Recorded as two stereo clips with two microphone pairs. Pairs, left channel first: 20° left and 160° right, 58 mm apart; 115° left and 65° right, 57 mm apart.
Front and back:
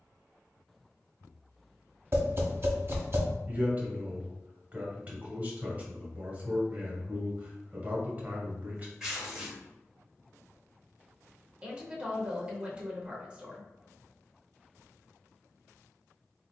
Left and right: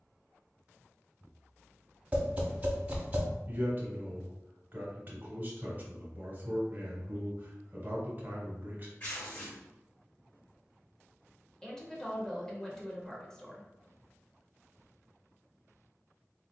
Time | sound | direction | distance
2.1 | tapping | 120° right | 0.9 m
3.5 | a man speaking | 105° right | 1.4 m
9.0 | tearing paper | 125° left | 1.7 m
11.6 | a woman speaking | 175° left | 0.8 m